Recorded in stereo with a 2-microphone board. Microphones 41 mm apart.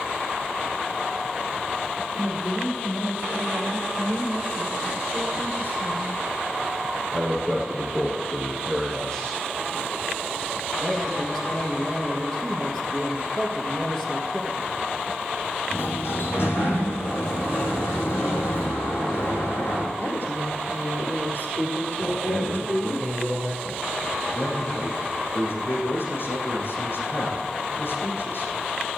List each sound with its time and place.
2.1 s a woman speaking: 50° left (ahead or behind), 8.5 m
7.1 s a man speaking: 25° left (ahead or behind), 3.5 m
10.8 s a man speaking: 5° left (ahead or behind), 4 m
15.7 s a sliding door: 75° left (ahead or behind), 7 m
19.9 s a woman speaking: 50° left (ahead or behind), 3 m
22.0 s a man speaking: 45° left (ahead or behind), 5 m
24.3 s a man speaking: 60° left (ahead or behind), 5.5 m